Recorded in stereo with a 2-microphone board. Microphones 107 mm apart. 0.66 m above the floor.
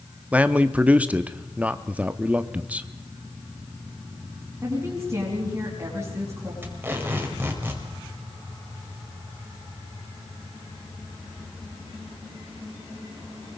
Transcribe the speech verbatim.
Lamley produced it, not without reluctance. Have you been standing here ever since Cole?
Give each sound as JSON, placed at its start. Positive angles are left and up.
{"t": 0.3, "sound": "a man speaking", "side_deg": -15, "distance_m": 0.8}
{"t": 4.6, "sound": "a woman speaking", "side_deg": -25, "distance_m": 5.0}
{"t": 6.6, "sound": "tape being pulled", "side_deg": -20, "distance_m": 3.5}